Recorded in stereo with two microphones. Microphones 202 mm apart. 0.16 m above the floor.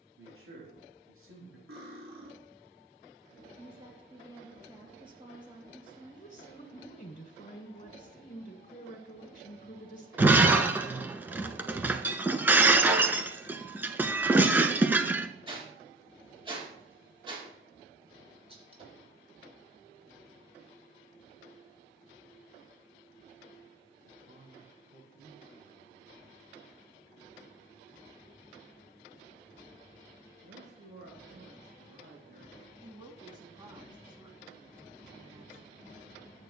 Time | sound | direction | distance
0.2 | a man speaking | 75° right (ahead or behind) | 6.5 m
1.7 | cutlery clinking | 75° right (ahead or behind) | 5.5 m
3.6 | a woman speaking | 20° right (ahead or behind) | 3 m
6.1 | a woman speaking | 40° left (ahead or behind) | 1.4 m
10.2 | breaking glass | 10° right (ahead or behind) | 0.9 m
15.5 | a whoosh | 25° right (ahead or behind) | 4 m
18.5 | a gunshot | 30° right (ahead or behind) | 5 m
24.0 | a man speaking | 40° right (ahead or behind) | 4.5 m
30.4 | a man speaking | 60° right (ahead or behind) | 2.5 m
32.8 | a woman speaking | 20° right (ahead or behind) | 1.6 m